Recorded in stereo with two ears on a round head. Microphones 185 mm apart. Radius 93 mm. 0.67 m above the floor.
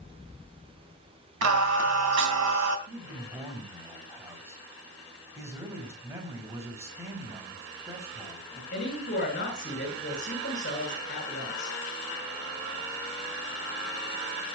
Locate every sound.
1.4 s singing: 75° right (ahead or behind), 3 m
2.9 s a man speaking: 15° right (ahead or behind), 5 m
8.7 s a woman speaking: 40° left (ahead or behind), 9 m